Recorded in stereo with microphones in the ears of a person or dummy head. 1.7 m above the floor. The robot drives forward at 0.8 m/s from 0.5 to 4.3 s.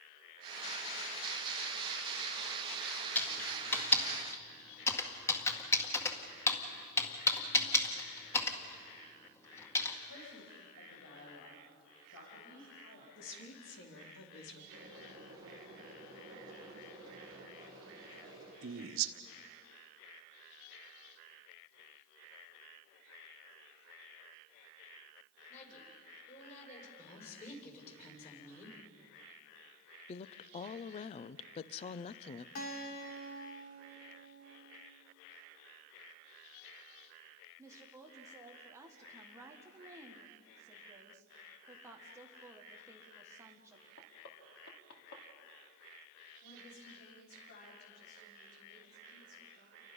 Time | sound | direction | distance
3.1 | typing on a keyboard | 10° left (ahead or behind) | 3 m
10.1 | a man speaking | 85° left | 7 m
13.2 | a woman speaking | 80° left | 4.5 m
14.7 | boiling | 20° right (ahead or behind) | 9.5 m
18.6 | a man speaking | 80° right | 1.4 m
25.5 | a woman speaking | 40° left (ahead or behind) | 6.5 m
27.0 | a woman speaking | 35° left (ahead or behind) | 6 m
30.1 | a woman speaking | 35° left (ahead or behind) | 0.7 m
32.5 | a guitar | 55° left (ahead or behind) | 3 m
37.6 | a woman speaking | 10° right (ahead or behind) | 1.6 m
44.0 | knocking | 55° left (ahead or behind) | 2.5 m
46.4 | a woman speaking | 60° left (ahead or behind) | 5.5 m